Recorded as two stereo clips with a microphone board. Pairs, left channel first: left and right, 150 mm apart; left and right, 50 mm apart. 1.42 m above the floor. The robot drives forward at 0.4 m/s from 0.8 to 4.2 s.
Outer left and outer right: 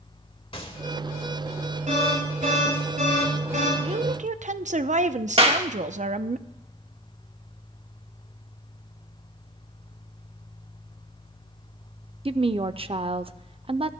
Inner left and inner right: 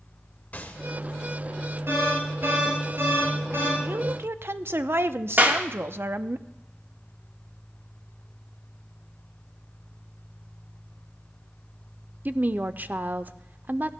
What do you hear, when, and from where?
0.5 s a gunshot: 40° left (ahead or behind), 1.5 m
1.9 s an alarm: 60° right (ahead or behind), 8 m; by 3.7 s 65° right (ahead or behind), 7.5 m
3.8 s a woman speaking: 50° right (ahead or behind), 0.7 m; by 6.4 s 60° right (ahead or behind), 0.6 m
5.4 s a clap: 45° right (ahead or behind), 1.4 m
12.2 s a woman speaking: 40° right (ahead or behind), 0.5 m